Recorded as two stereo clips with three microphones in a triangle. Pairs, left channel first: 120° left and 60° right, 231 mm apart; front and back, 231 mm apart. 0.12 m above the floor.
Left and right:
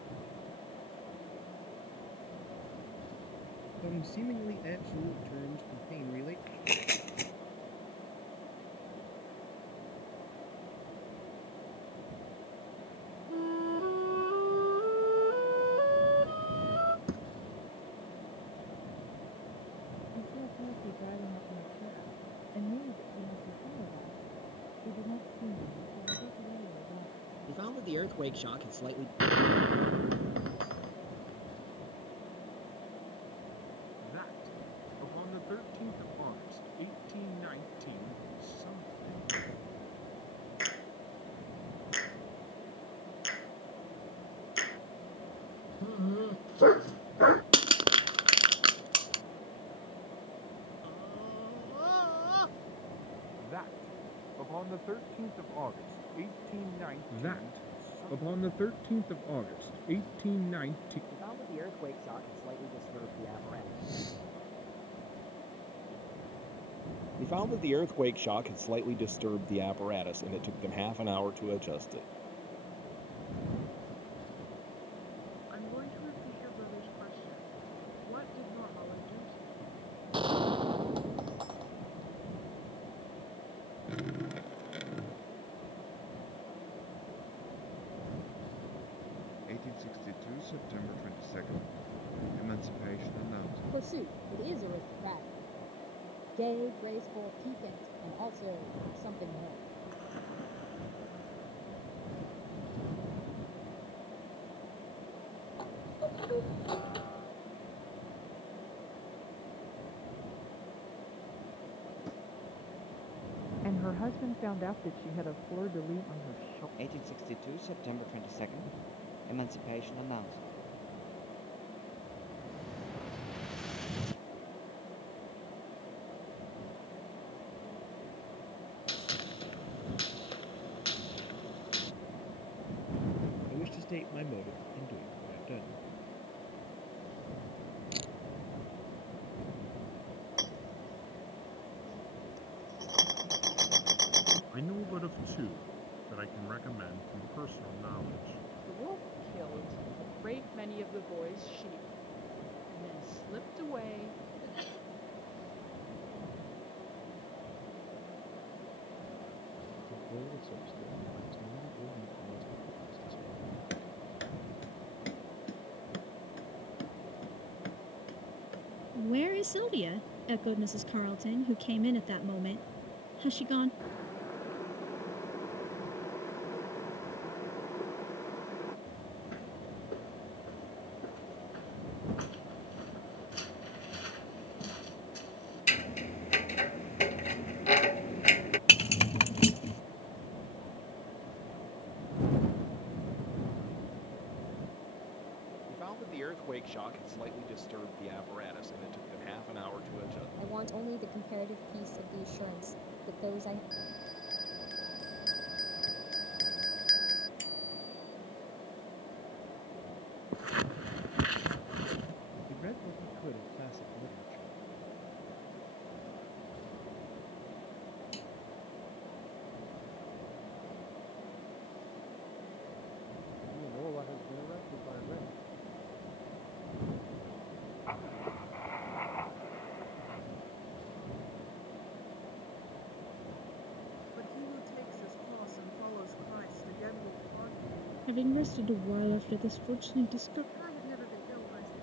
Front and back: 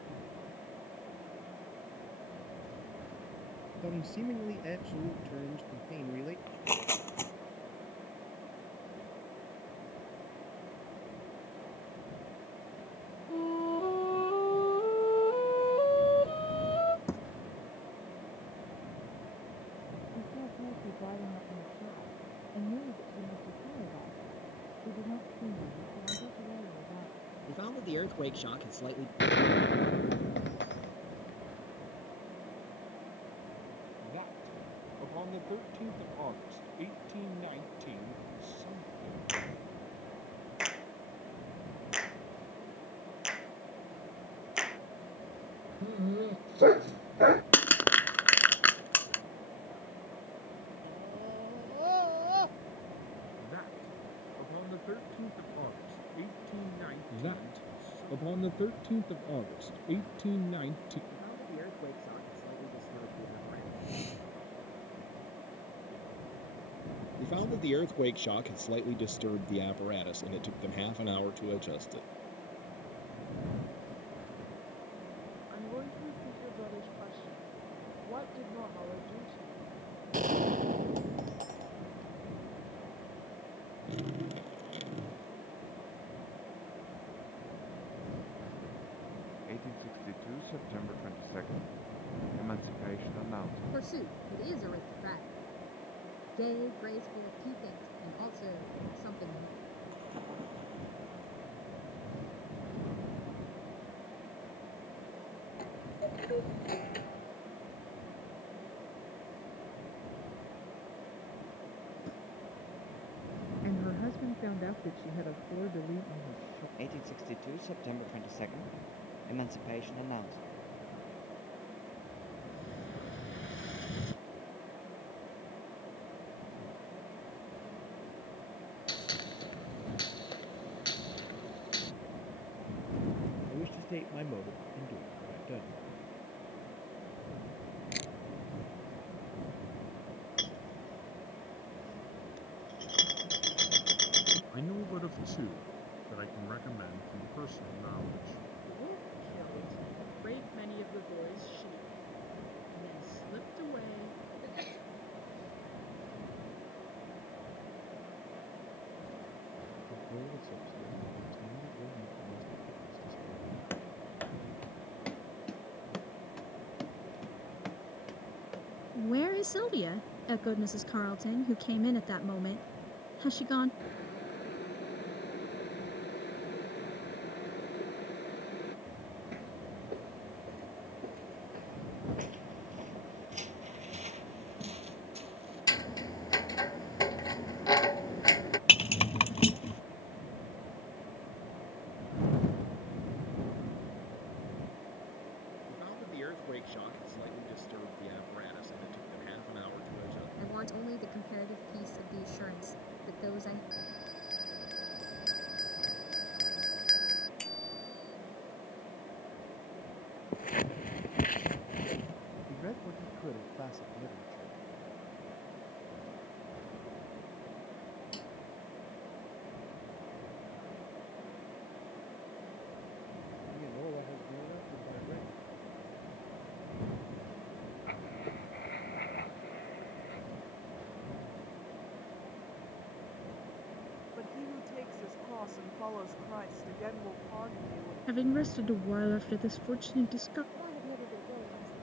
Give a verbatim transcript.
Some seemingly absolute terms contain relationships. I feel guilty driving up my truck. I knew that she must be thinking about it. She did not see me, so I looked away and watched. We found that the earthquake shock had slightly... That, upon the thirteenth of August, eighteen nineteen, something... That, upon the thirteenth of August, eighteen nineteen... That, upon the thirteenth of August, eighteen nineteen... We found that the earthquake shock had slightly disturbed the apparatus. We found that the earthquake shock had slightly disturbed the apparatus, and it took them half an hour to adjust it. I'm going to repeat your brother's question. What did Norhala do to you? eighteen sixty-two, September twenty-second. Emancipation announced. Forsooth, it is aristocratic. Gay, graceful, piquant, and also something more. And her husband found out that she had a fleur-de-lis on her shoulder. eighteen sixty-two, September twenty-second. Emancipation announced. I wish to state my motive in doing what I've done. I know but of two that I can recommend from personal knowledge. The wolf killed a great many of the boy's sheep, and then slipped away. The bull was upstairs with a tiny wooden domestic as well. Where is Sylvia? Echoed Missus Carleton, who came in at that moment. Has she gone? The earthquake shock had slightly disturbed the apparatus, and it took them half an hour to adjust. I want only the comparative piece of the assurance that those I... He read what he could of classic literature. Leonora has been arrested by rape. And follows Christ again will pardon you. Having rested a while after this fortunate discovery, I have never been ill less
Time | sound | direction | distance
3.8 | a man speaking | 90° left | ?
6.5 | tearing paper | 75° left | ?
13.3 | a flute | 65° right | ?
17.1 | a thud | 80° right | ?
20.1 | a woman speaking | 70° left | ?
26.1 | a clink | 20° left | ?
27.5 | a man speaking | 30° right | ?
29.2 | a gunshot | 40° right | ?
34.0 | a man speaking | 120° left | ?
39.3 | a finger snap | 95° left | ?
45.8 | a dog barking | 140° left | ?
47.5 | crushing | 70° right | ?
50.8 | a scream | 130° left | ?
53.4 | a man speaking | 20° left | ?
57.1 | a man speaking | 40° left | ?
61.1 | a man speaking | 25° left | ?
63.7 | a whoosh | 50° left | ?
67.2 | a man speaking | 20° left | ?
75.5 | a woman speaking | 110° left | ?
80.1 | a gunshot | 125° right | ?
83.9 | dripping | 145° right | ?
89.5 | a man speaking | 80° left | ?
93.7 | a woman speaking | straight ahead | ?
99.9 | a splash | 115° left | ?
105.6 | a chime | 50° left | ?
112.0 | a drawer | 30° left | ?
113.6 | a woman speaking | 35° left | ?
116.8 | a man speaking | 60° left | ?
121.9 | an explosion | 30° left | ?
128.9 | a gunshot | 60° left | ?
133.5 | a man speaking | 80° left | ?
137.9 | a camera shutter | straight ahead | ?
140.4 | a rattle | 15° left | ?
144.5 | a man speaking | 5° right | ?
148.7 | a woman speaking | 25° left | ?
154.4 | a sneeze | 135° left | ?
159.7 | a man speaking | 50° left | ?
163.7 | running footsteps | 80° left | ?
168.9 | a woman speaking | 55° right | ?
173.8 | boiling | 40° left | ?
178.9 | footsteps | 140° left | ?
185.7 | scissors | 70° left | ?
188.7 | a rattle | 55° left | ?
195.7 | a man speaking | 25° left | ?
200.4 | a woman speaking | 5° left | ?
203.7 | a bell | 90° left | ?
207.4 | a bicycle bell | 85° left | ?
210.3 | scissors | 55° right | ?
212.5 | a man speaking | 75° left | ?
218.1 | a snare drum | 60° left | ?
223.4 | a man speaking | 50° left | ?
227.9 | writing | 40° left | ?
234.2 | a woman speaking | 95° left | ?
238.1 | a woman speaking | 85° right | ?
240.5 | a woman speaking | 115° left | ?